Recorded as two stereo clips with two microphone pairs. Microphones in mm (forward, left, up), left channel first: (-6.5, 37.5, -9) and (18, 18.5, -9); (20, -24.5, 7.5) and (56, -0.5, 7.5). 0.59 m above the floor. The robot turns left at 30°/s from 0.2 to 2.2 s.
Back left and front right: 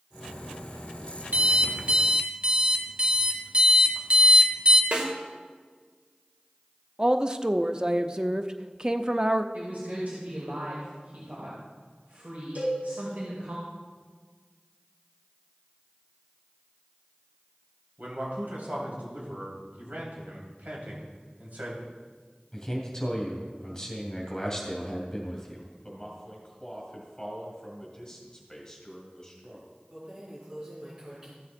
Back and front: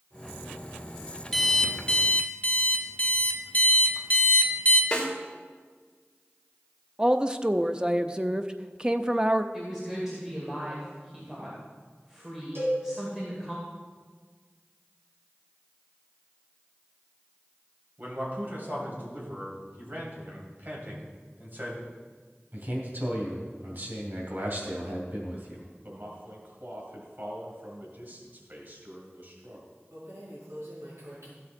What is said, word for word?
All the stores, I observed, came from our... It was good to be alive, he thought. Free, something to come. When Waputta saw his deliverer, he ran to him, panting, and said, I came to tell you, on seeing that Glassdale hadn't been with you. The muffling cloth had fallen from Metissen's face during the struggle. Opening and closing my card key.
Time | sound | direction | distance
1.3 | an alarm clock | 65° right | 0.9 m
4.9 | a snare drum | 80° right | 2 m
7.0 | a woman speaking | 15° right | 0.6 m
9.5 | a woman speaking | 45° right | 2.5 m
12.6 | a cowbell | straight ahead | 5 m
18.0 | a man speaking | 10° right | 3.5 m
22.5 | a man speaking | 70° left | 3.5 m
25.8 | a man speaking | 70° left | 3 m
29.9 | keys jangling | 30° left | 4.5 m